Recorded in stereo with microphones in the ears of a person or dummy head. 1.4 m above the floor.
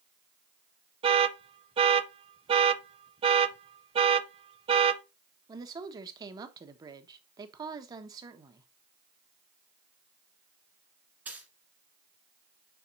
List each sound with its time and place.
1.0 s an alarm: 30° right (ahead or behind), 0.7 m
5.5 s a woman speaking: 25° right (ahead or behind), 1.2 m
11.2 s a dropped coin: 15° right (ahead or behind), 1.6 m